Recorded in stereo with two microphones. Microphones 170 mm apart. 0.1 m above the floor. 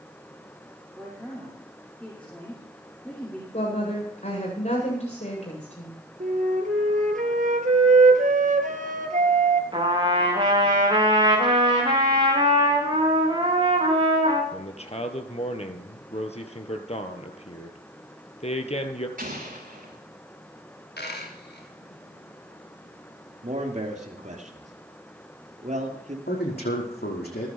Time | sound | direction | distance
0.9 | a woman speaking | 10° left (ahead or behind) | 6 m
3.5 | a woman speaking | 45° left (ahead or behind) | 8 m
6.2 | a flute | 50° right (ahead or behind) | 2 m
9.7 | a trumpet | 30° right (ahead or behind) | 6 m
14.5 | a man speaking | 40° left (ahead or behind) | 1.9 m
19.2 | an explosion | 55° right (ahead or behind) | 8 m
21.0 | a dropped coin | 75° left (ahead or behind) | 7 m
23.4 | a man speaking | 45° right (ahead or behind) | 3 m
26.3 | a man speaking | 70° left (ahead or behind) | 5 m